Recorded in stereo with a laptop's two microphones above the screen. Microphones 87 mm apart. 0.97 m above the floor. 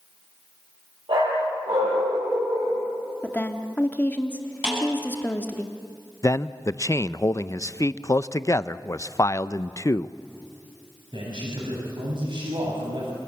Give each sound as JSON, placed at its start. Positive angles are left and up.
{"t": 1.1, "sound": "a dog barking", "side_deg": -65, "distance_m": 10.0}
{"t": 3.2, "sound": "a woman speaking", "side_deg": 20, "distance_m": 2.5}
{"t": 4.6, "sound": "a snare drum", "side_deg": -10, "distance_m": 7.5}
{"t": 6.2, "sound": "a man speaking", "side_deg": 35, "distance_m": 0.6}
{"t": 11.1, "sound": "a man speaking", "side_deg": -60, "distance_m": 6.5}